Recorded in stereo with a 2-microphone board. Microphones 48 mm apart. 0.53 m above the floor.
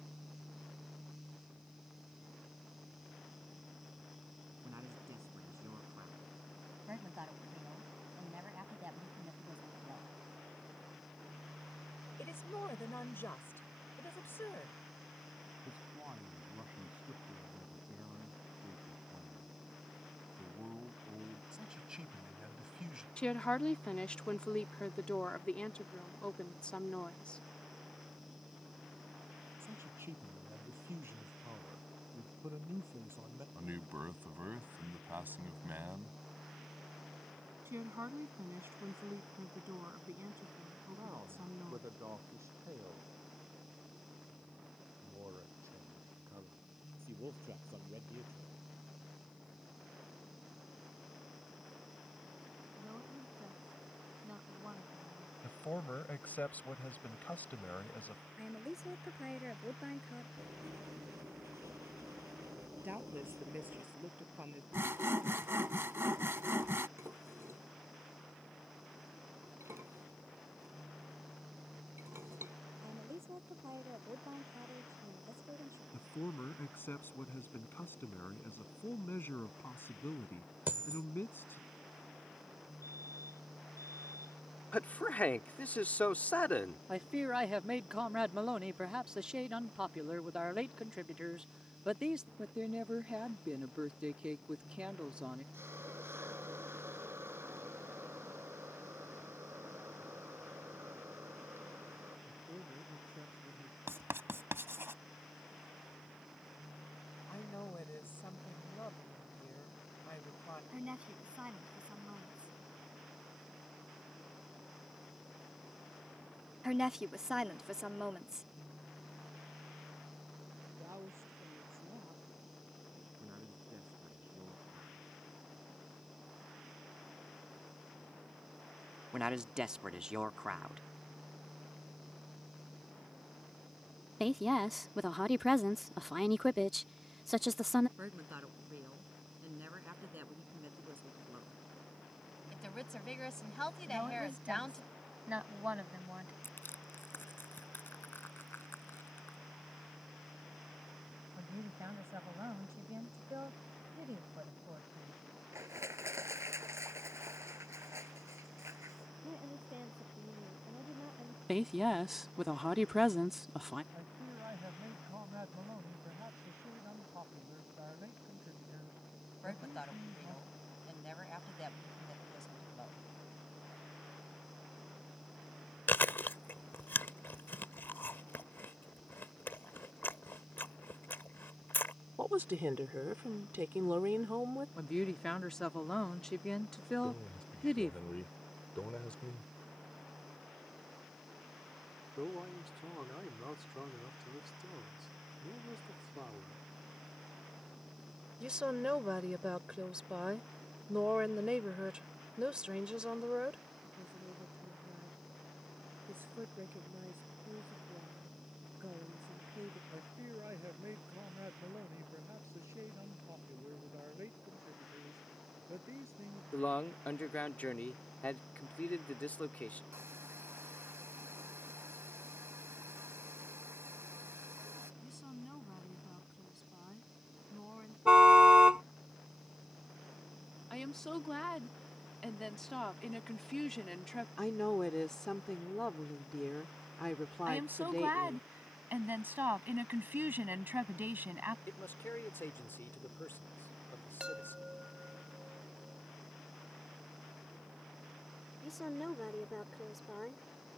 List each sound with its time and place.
4.6 s a man speaking: 80° right
6.9 s a woman speaking: 35° right (ahead or behind)
12.2 s a woman speaking: 55° left (ahead or behind)
15.7 s a man speaking: 30° right (ahead or behind)
21.5 s a man speaking: 15° right (ahead or behind)
23.2 s a woman speaking: 25° left (ahead or behind)
29.6 s a man speaking: 60° right (ahead or behind)
33.5 s a man speaking: 45° right (ahead or behind)
37.6 s a woman speaking: 60° right (ahead or behind)
40.9 s a man speaking: 75° right (ahead or behind)
47.0 s a man speaking: 60° right (ahead or behind)
52.8 s a woman speaking: 30° right (ahead or behind)
55.4 s a man speaking: 40° left (ahead or behind)
58.4 s a woman speaking: 5° right (ahead or behind)
60.4 s writing: 75° right (ahead or behind)
62.8 s a woman speaking: 40° right (ahead or behind)
64.7 s sawing: 65° right (ahead or behind)
67.0 s dishes clattering: 65° right (ahead or behind)
72.8 s a woman speaking: 75° right (ahead or behind)
75.9 s a man speaking: 50° left (ahead or behind)
80.7 s a dropped coin: 40° right (ahead or behind)
82.8 s a fire alarm: 85° right
84.7 s a man speaking: 35° left (ahead or behind)
86.9 s a man speaking: 15° right (ahead or behind)
92.4 s a woman speaking: 20° right (ahead or behind)
95.5 s a hiss: 60° right (ahead or behind)
102.3 s a man speaking: 45° right (ahead or behind)
103.9 s writing: 55° right (ahead or behind)
107.3 s a woman speaking: 50° left (ahead or behind)
110.7 s a woman speaking: 25° right (ahead or behind)
116.6 s a woman speaking: 10° right (ahead or behind)
120.8 s a woman speaking: 70° right (ahead or behind)
123.2 s a man speaking: 55° right (ahead or behind)
129.1 s a man speaking: 15° right (ahead or behind)
134.2 s a woman speaking: centre (ahead or behind)
138.0 s a woman speaking: 45° right (ahead or behind)
142.5 s a woman speaking: 10° left (ahead or behind)
143.9 s a woman speaking: 30° right (ahead or behind)
146.4 s crushing: 50° left (ahead or behind)
151.4 s a woman speaking: 70° right (ahead or behind)
155.5 s crushing: 85° right
159.2 s a woman speaking: 40° right (ahead or behind)
161.5 s a woman speaking: 5° right (ahead or behind)
163.9 s a man speaking: 75° right (ahead or behind)
169.4 s a woman speaking: 15° left (ahead or behind)
175.9 s chewing: 50° left (ahead or behind)
182.2 s a woman speaking: 45° right (ahead or behind)
184.8 s a woman speaking: 10° left (ahead or behind)
187.0 s a man speaking: 25° left (ahead or behind)
192.2 s a man speaking: 5° right (ahead or behind)
198.4 s a woman speaking: 20° right (ahead or behind)
203.8 s a woman speaking: 50° right (ahead or behind)
209.9 s a man speaking: 70° right (ahead or behind)
216.5 s a man speaking: 35° left (ahead or behind)
219.9 s a hiss: 60° right (ahead or behind)
225.0 s a woman speaking: centre (ahead or behind)
228.1 s a car horn: 20° right (ahead or behind)
230.7 s a woman speaking: 10° left (ahead or behind)
234.4 s a woman speaking: 15° left (ahead or behind)
237.5 s a woman speaking: 45° right (ahead or behind)
241.7 s a man speaking: 50° left (ahead or behind)
244.2 s a chime: 15° right (ahead or behind)
248.6 s a woman speaking: centre (ahead or behind)